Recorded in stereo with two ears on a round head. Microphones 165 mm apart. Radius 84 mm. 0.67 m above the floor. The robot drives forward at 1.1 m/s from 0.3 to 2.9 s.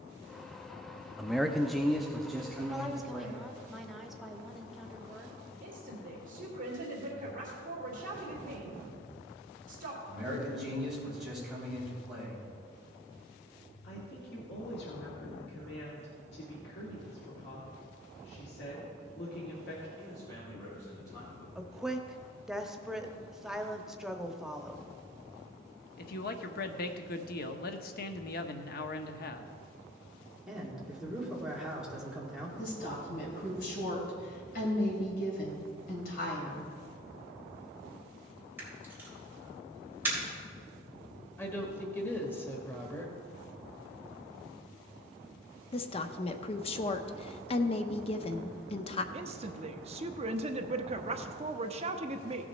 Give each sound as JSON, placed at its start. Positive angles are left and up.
{"t": 1.2, "sound": "a man speaking", "side_deg": 0, "distance_m": 0.6}
{"t": 2.7, "sound": "a woman speaking", "side_deg": 0, "distance_m": 0.9}
{"t": 5.6, "sound": "a woman speaking", "side_deg": -45, "distance_m": 2.5}
{"t": 10.0, "sound": "a man speaking", "side_deg": -5, "distance_m": 4.0}
{"t": 13.8, "sound": "a woman speaking", "side_deg": 60, "distance_m": 1.9}
{"t": 20.0, "sound": "a man speaking", "side_deg": 15, "distance_m": 4.0}
{"t": 21.6, "sound": "a woman speaking", "side_deg": 0, "distance_m": 0.8}
{"t": 26.0, "sound": "a man speaking", "side_deg": 55, "distance_m": 0.8}
{"t": 30.5, "sound": "a man speaking", "side_deg": -5, "distance_m": 2.0}
{"t": 32.6, "sound": "a woman speaking", "side_deg": 50, "distance_m": 4.0}
{"t": 38.6, "sound": "a camera shutter", "side_deg": -15, "distance_m": 3.5}
{"t": 41.4, "sound": "a woman speaking", "side_deg": 10, "distance_m": 1.2}
{"t": 45.7, "sound": "a woman speaking", "side_deg": 30, "distance_m": 0.7}
{"t": 49.1, "sound": "a woman speaking", "side_deg": -35, "distance_m": 0.8}